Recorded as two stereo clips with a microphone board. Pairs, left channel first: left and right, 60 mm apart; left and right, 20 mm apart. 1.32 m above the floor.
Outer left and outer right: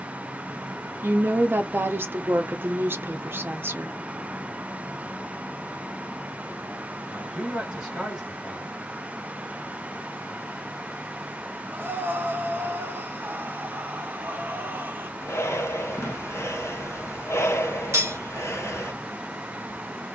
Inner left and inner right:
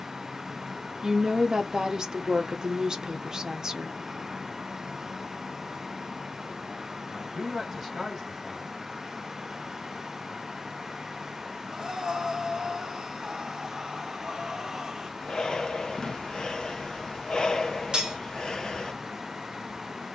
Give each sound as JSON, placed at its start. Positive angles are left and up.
{"t": 1.0, "sound": "a woman speaking", "side_deg": -40, "distance_m": 0.7}
{"t": 7.1, "sound": "a man speaking", "side_deg": -10, "distance_m": 2.0}
{"t": 11.7, "sound": "breathing", "side_deg": -35, "distance_m": 0.7}
{"t": 15.2, "sound": "breathing", "side_deg": 55, "distance_m": 0.8}
{"t": 17.9, "sound": "cutlery clinking", "side_deg": -50, "distance_m": 1.3}